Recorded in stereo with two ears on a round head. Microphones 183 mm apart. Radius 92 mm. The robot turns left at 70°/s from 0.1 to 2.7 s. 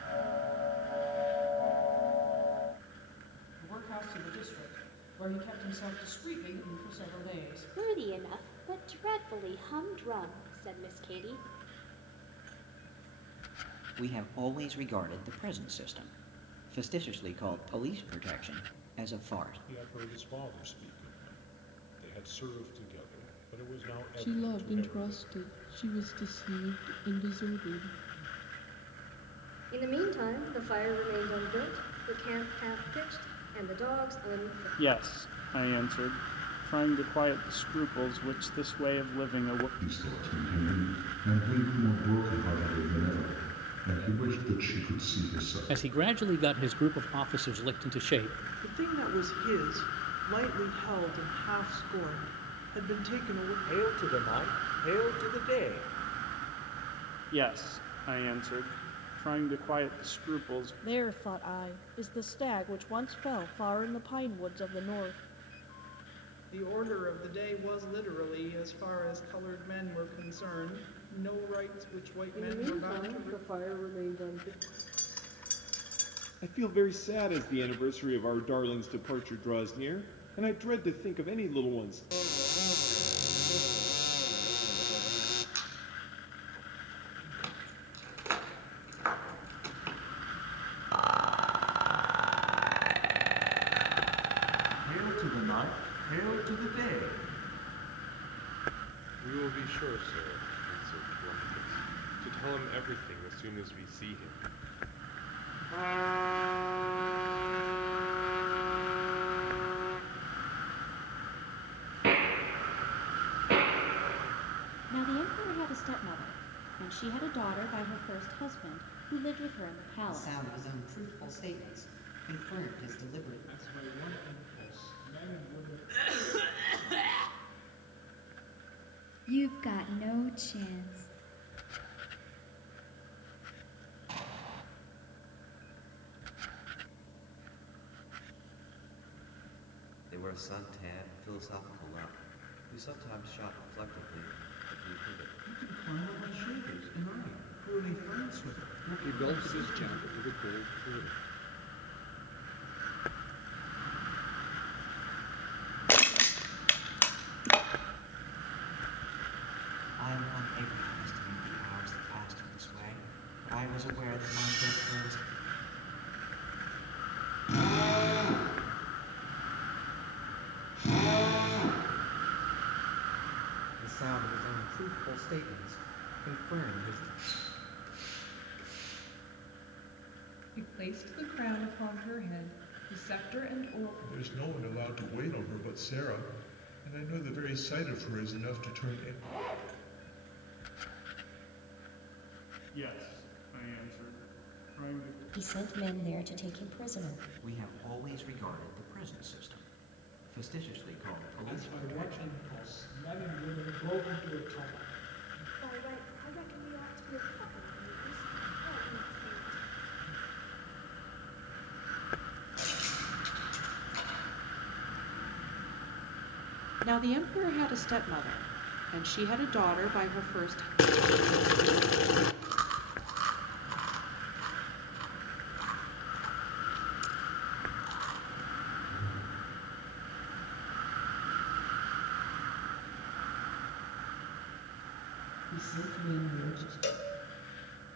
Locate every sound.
3.6 s a woman speaking: 25° left (ahead or behind), 5.5 m
7.8 s a woman speaking: 30° right (ahead or behind), 1.9 m
14.0 s a man speaking: 30° right (ahead or behind), 1.4 m
19.7 s a man speaking: 35° left (ahead or behind), 2.5 m
24.2 s a woman speaking: 30° left (ahead or behind), 1.1 m
29.7 s a woman speaking: 50° right (ahead or behind), 2.5 m
34.8 s a man speaking: 25° left (ahead or behind), 0.7 m
39.8 s a man speaking: 50° right (ahead or behind), 7.5 m
45.7 s a man speaking: 30° right (ahead or behind), 0.7 m
48.6 s a woman speaking: 70° right (ahead or behind), 1.9 m
53.6 s a man speaking: 35° left (ahead or behind), 1.8 m
57.3 s a man speaking: 25° right (ahead or behind), 1.1 m
60.8 s a woman speaking: 25° left (ahead or behind), 0.6 m
66.5 s a woman speaking: 60° left (ahead or behind), 2.5 m
72.3 s a woman speaking: 10° right (ahead or behind), 1.8 m
74.6 s cutlery clinking: 10° left (ahead or behind), 1.2 m
76.4 s a man speaking: 35° left (ahead or behind), 0.9 m
82.1 s a cupboard door: 45° left (ahead or behind), 1.0 m
85.5 s a squeak: 15° right (ahead or behind), 2 m
90.9 s a rattle: 55° right (ahead or behind), 2.5 m
94.8 s a man speaking: 75° right (ahead or behind), 4.5 m
99.2 s a man speaking: 45° right (ahead or behind), 1.8 m
105.7 s a trumpet: 5° left (ahead or behind), 2.0 m
112.0 s a gunshot: 55° right (ahead or behind), 4.5 m
114.9 s a woman speaking: 35° left (ahead or behind), 1.4 m
120.1 s a man speaking: 35° left (ahead or behind), 5 m
123.5 s a man speaking: 60° left (ahead or behind), 7.5 m
125.9 s a cough: 45° right (ahead or behind), 2.0 m
129.3 s a woman speaking: 40° left (ahead or behind), 1.6 m
134.1 s an explosion: 30° right (ahead or behind), 1.9 m
140.1 s a man speaking: 55° left (ahead or behind), 3.5 m
145.5 s a man speaking: 65° left (ahead or behind), 6 m
149.0 s a man speaking: 55° left (ahead or behind), 1.2 m
155.9 s crushing: 10° left (ahead or behind), 1.0 m
160.0 s a man speaking: 35° right (ahead or behind), 5 m
164.2 s a squeak: 80° right, 9 m
167.5 s a drill: 35° left (ahead or behind), 4.5 m
173.8 s a man speaking: 60° right (ahead or behind), 2 m
177.2 s a splash: 50° right (ahead or behind), 9 m
180.6 s a woman speaking: 50° left (ahead or behind), 3 m
184.0 s a man speaking: 50° left (ahead or behind), 3 m
189.2 s a zipper: centre (ahead or behind), 3.5 m
192.7 s a man speaking: 60° left (ahead or behind), 5 m
195.3 s a woman speaking: 30° left (ahead or behind), 4 m
197.4 s a man speaking: 75° right (ahead or behind), 5 m
201.5 s a man speaking: 35° left (ahead or behind), 7.5 m
205.6 s a woman speaking: 40° left (ahead or behind), 2.5 m
212.6 s crushing: 70° left (ahead or behind), 9.5 m
216.8 s a woman speaking: 50° right (ahead or behind), 1.6 m
220.8 s boiling: 70° left (ahead or behind), 0.7 m
222.4 s chewing: 70° right (ahead or behind), 3 m
228.6 s a whoosh: 60° left (ahead or behind), 6 m
235.5 s a woman speaking: 65° left (ahead or behind), 5.5 m
236.8 s a cowbell: 60° left (ahead or behind), 2 m